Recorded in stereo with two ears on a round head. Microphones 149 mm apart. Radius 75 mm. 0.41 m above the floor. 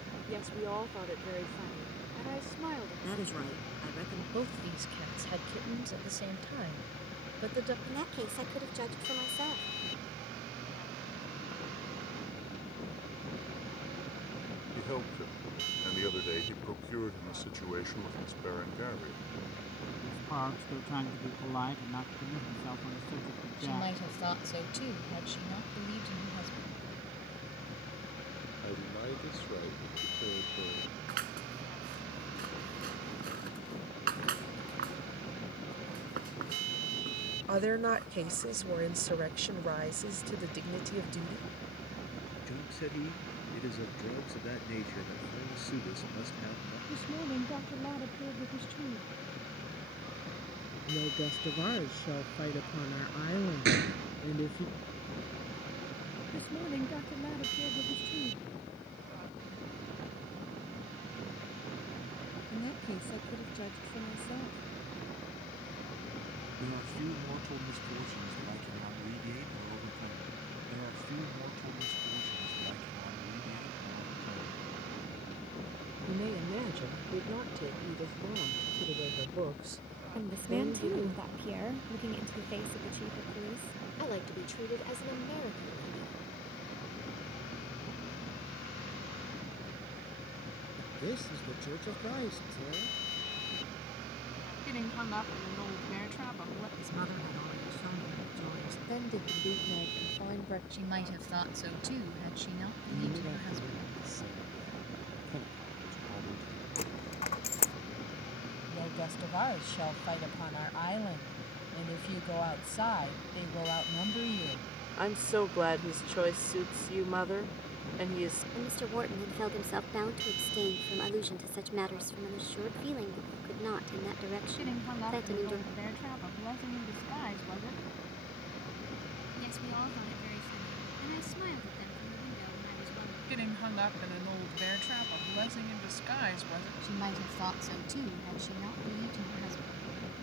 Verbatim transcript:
Yes, we all thought it very funny, and I smiled at That is right. I reckon both these cats had kittens at the same time. But the duck... In that case, I could have judged for myself. He helped him, and the other day he procured him a situation with Miss Berengaria. Miss Park, still trying to be polite and not commit himself on the subject of Jack. She might have thought so too, had she not believed in her husband. I deny this right, declared Bird. Are there not cases where insurrection rises to the dignity of duty? John, said he, it is of drugs of that nature that all suitors must have. This morning, Doctor Ladd appeared with his chief. No guest of ours shall fight upon our island, and if he... This morning, Doctor Ladd appeared with his chief. In that case, I could have judged for myself. There are few mortal misfortunes that I cannot regain or overcome. There are few mortal misfortunes that I cannot regain or overcome. You may imagine it did not take Edith long to put away her books. And this man too, thought Pierre, looking into the face of the chief of police. I like to be treated as an American lady. This is the Church of Christ, sir. Getting hung up in an old bear trap of what his mother had already shown him the joys. Then did the bootleg confine Breck. She might have thought so too, had she not believed in her husband. No guest of ours shall fight upon our island, and if you go outside, they will outnumber you. I'm so glad his choice suits you, Mother, and he is... And Mister Wharton had felt himself bound to abstain from allusion to such matters from an assured feeling that he could not in that direction. Getting hung up in the bear trap, a blessing in disguise, was it? Yes, we all thought it very funny, and I smiled at them from the window when I was wondering. Getting hung up in an old bear trap, a blessing in disguise, was it? She might have thought so too, had she not believed in her husband.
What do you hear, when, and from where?
0.3 s a woman speaking: 15° right (ahead or behind)
3.0 s a woman speaking: 10° left (ahead or behind)
4.3 s a woman speaking: 55° right (ahead or behind)
7.8 s a woman speaking: 25° right (ahead or behind)
14.8 s a man speaking: 25° left (ahead or behind)
20.0 s a man speaking: 15° left (ahead or behind)
23.6 s a woman speaking: 40° left (ahead or behind)
28.6 s a man speaking: 65° left (ahead or behind)
31.1 s scissors: 60° right (ahead or behind)
37.5 s a woman speaking: 55° right (ahead or behind)
42.5 s a man speaking: 65° left (ahead or behind)
46.9 s a woman speaking: 5° left (ahead or behind)
50.9 s a woman speaking: 25° left (ahead or behind)
53.6 s a gunshot: 70° right (ahead or behind)
56.3 s a woman speaking: 10° left (ahead or behind)
62.5 s a woman speaking: 30° left (ahead or behind)
66.6 s a man speaking: 50° right (ahead or behind)
70.7 s a man speaking: 55° right (ahead or behind)
76.1 s a woman speaking: 30° right (ahead or behind)
80.2 s a woman speaking: 10° right (ahead or behind)
84.0 s a woman speaking: 40° left (ahead or behind)
90.8 s a man speaking: 25° left (ahead or behind)
94.7 s a woman speaking: 5° left (ahead or behind)
96.8 s a man speaking: 70° right (ahead or behind)
98.9 s a woman speaking: 50° left (ahead or behind)
100.7 s a woman speaking: 70° right (ahead or behind)
102.9 s a man speaking: 25° right (ahead or behind)
106.8 s a dropped coin: 40° left (ahead or behind)
108.7 s a woman speaking: 30° left (ahead or behind)
115.0 s a woman speaking: 10° right (ahead or behind)
118.5 s a woman speaking: 10° right (ahead or behind)
124.6 s a woman speaking: 10° left (ahead or behind)
129.4 s a woman speaking: 55° left (ahead or behind)
133.3 s a woman speaking: 70° right (ahead or behind)
136.8 s a woman speaking: 20° right (ahead or behind)